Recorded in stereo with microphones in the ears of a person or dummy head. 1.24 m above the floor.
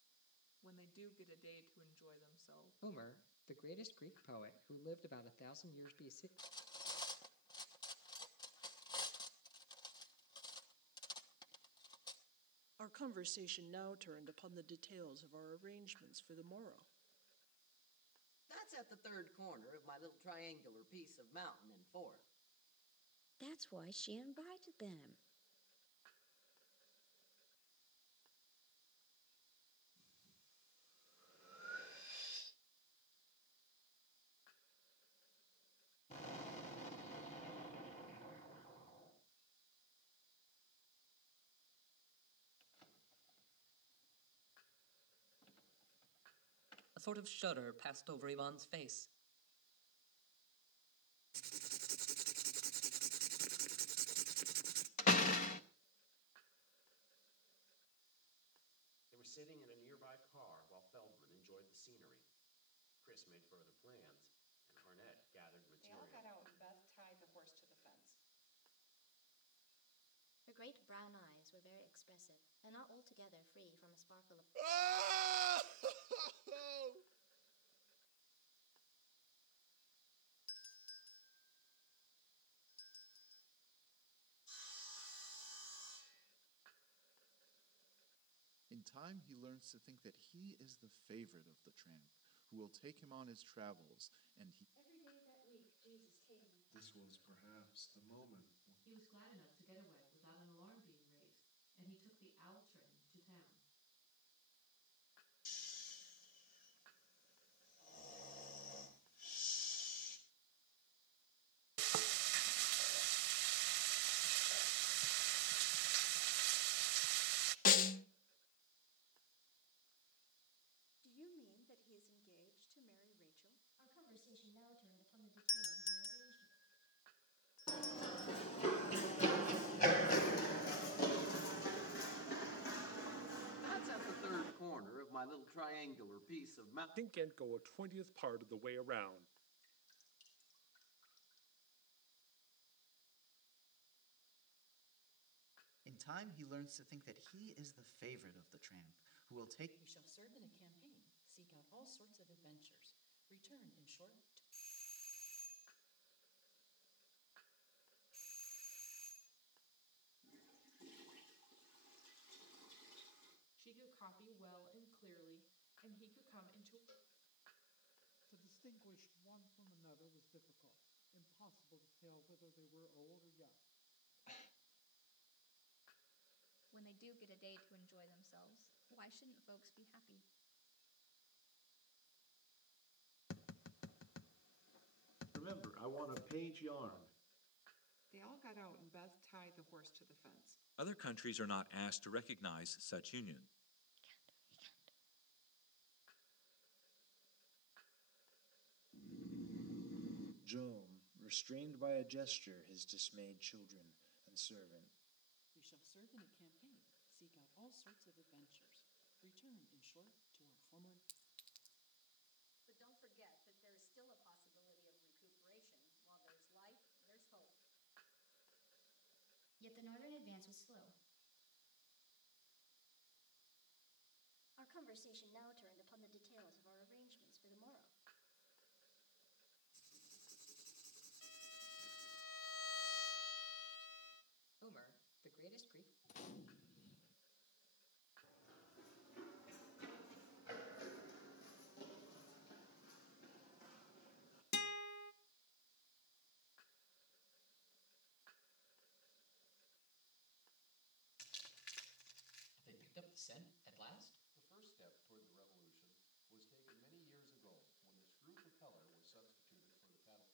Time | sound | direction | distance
0.6 | a woman speaking | 80° left | 2 m
2.8 | a man speaking | 65° left (ahead or behind) | 1.0 m
6.4 | cutlery clinking | 30° left (ahead or behind) | 1.2 m
12.8 | a woman speaking | 45° right (ahead or behind) | 0.7 m
18.5 | a woman speaking | 55° left (ahead or behind) | 2 m
23.4 | a woman speaking | 5° left (ahead or behind) | 0.6 m
30.0 | breathing | 85° left | 10 m
36.1 | an explosion | 50° left (ahead or behind) | 5 m
42.6 | a drawer | 25° left (ahead or behind) | 1.9 m
47.0 | a man speaking | 80° right | 1.1 m
51.3 | writing | 50° right (ahead or behind) | 0.8 m
55.0 | a door slam | 40° left (ahead or behind) | 0.8 m
59.1 | a man speaking | 55° left (ahead or behind) | 5 m
65.8 | a woman speaking | 55° left (ahead or behind) | 5 m
70.5 | a woman speaking | 75° left (ahead or behind) | 2.0 m
74.5 | crying | 45° right (ahead or behind) | 0.8 m
80.5 | a doorbell | 40° left (ahead or behind) | 3.5 m
84.5 | sawing | 80° left | 7 m
88.7 | a man speaking | 25° right (ahead or behind) | 0.6 m
94.8 | a woman speaking | 55° left (ahead or behind) | 7 m
96.7 | a man speaking | 65° left (ahead or behind) | 5.5 m
98.8 | a woman speaking | 85° left | 9 m
105.5 | snoring | 55° left (ahead or behind) | 4.5 m
111.8 | frying | 70° right (ahead or behind) | 0.8 m
117.7 | a snare drum | 50° left (ahead or behind) | 0.8 m
121.0 | a woman speaking | 45° left (ahead or behind) | 2.5 m
123.8 | a woman speaking | 75° left (ahead or behind) | 8 m
125.5 | a doorbell | 65° left (ahead or behind) | 1.5 m
127.7 | running footsteps | 35° left (ahead or behind) | 2.5 m
133.6 | a woman speaking | 40° left (ahead or behind) | 1.6 m
137.0 | a man speaking | 55° right (ahead or behind) | 0.6 m
139.6 | dripping | 55° left (ahead or behind) | 7 m
145.8 | a man speaking | 60° right (ahead or behind) | 1.5 m
149.8 | a woman speaking | 40° left (ahead or behind) | 4.5 m
154.5 | a doorbell | 5° left (ahead or behind) | 1.3 m
160.2 | a toilet flushing | 85° left | 9.5 m
163.6 | a woman speaking | 35° left (ahead or behind) | 4 m
166.9 | a cowbell | 75° left (ahead or behind) | 2.5 m
168.3 | a man speaking | 60° left (ahead or behind) | 1.5 m
174.1 | breathing | 35° left (ahead or behind) | 0.8 m
176.7 | a woman speaking | 65° left (ahead or behind) | 1.7 m
183.3 | tapping | 65° left (ahead or behind) | 0.6 m
185.3 | a man speaking | 25° left (ahead or behind) | 2.5 m
188.1 | a woman speaking | 15° left (ahead or behind) | 2.5 m
190.8 | a man speaking | 80° left | 0.6 m
194.0 | whispering | 75° right (ahead or behind) | 0.6 m
198.9 | snoring | 70° left (ahead or behind) | 2 m
200.4 | a man speaking | 45° right (ahead or behind) | 1.0 m
205.6 | a woman speaking | 40° left (ahead or behind) | 2 m
211.1 | a clink | 5° left (ahead or behind) | 0.8 m
212.7 | a woman speaking | 80° left | 4.5 m
219.6 | a woman speaking | 70° left (ahead or behind) | 6.5 m
224.6 | a woman speaking | 60° left (ahead or behind) | 3 m
229.7 | writing | 40° left (ahead or behind) | 6.5 m
231.2 | a violin | 85° left | 0.9 m
234.6 | a man speaking | 60° left (ahead or behind) | 3.5 m
236.0 | a gunshot | 50° left (ahead or behind) | 0.5 m
238.2 | running footsteps | 40° left (ahead or behind) | 3 m
244.5 | a guitar | 55° left (ahead or behind) | 1.0 m
251.2 | crumpling | 60° left (ahead or behind) | 3 m
252.6 | a man speaking | 50° left (ahead or behind) | 7.5 m
254.3 | a man speaking | 40° left (ahead or behind) | 5.5 m